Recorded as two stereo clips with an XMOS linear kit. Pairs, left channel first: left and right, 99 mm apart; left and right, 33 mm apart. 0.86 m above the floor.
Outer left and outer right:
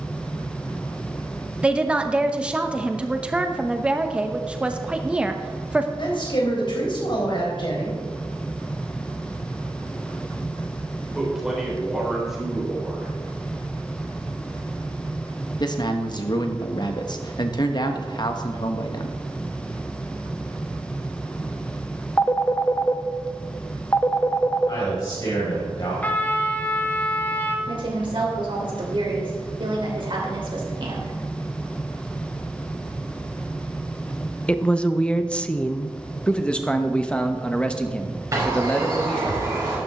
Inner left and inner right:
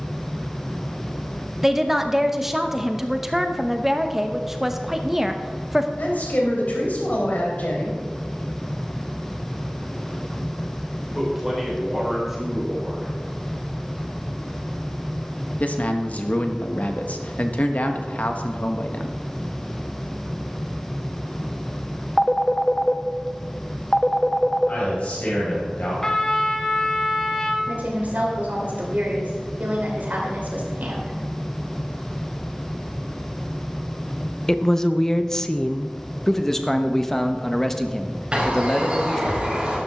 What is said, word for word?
They did not dare to shout to him to return from the barricade, which was quite near, for and Skimmer the tree swallow had Jenny. Put plenty of water and food aboard. This man was ruined by rabbits and turned down his house and home by them. Pilot stared at the doctor. Mister himself was almost delirious, feeling that his happiness was damp. It was a weird scene. Proof of this crime will be found on arresting him, with a letter will be found.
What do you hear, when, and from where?
1.6 s a woman speaking: 10° right (ahead or behind), 0.9 m
6.0 s a man speaking: 50° left (ahead or behind), 3.5 m
11.2 s a man speaking: 5° right (ahead or behind), 3.5 m
15.6 s a man speaking: 45° left (ahead or behind), 1.1 m
22.2 s a phone ringing: 20° left (ahead or behind), 0.6 m
24.6 s a man speaking: 40° left (ahead or behind), 4 m
26.0 s a trumpet: 15° left (ahead or behind), 1.7 m
27.7 s a woman speaking: 55° right (ahead or behind), 3 m
34.5 s a woman speaking: 10° left (ahead or behind), 0.5 m
36.3 s a man speaking: 10° left (ahead or behind), 0.9 m
38.3 s a bird: 35° right (ahead or behind), 5.5 m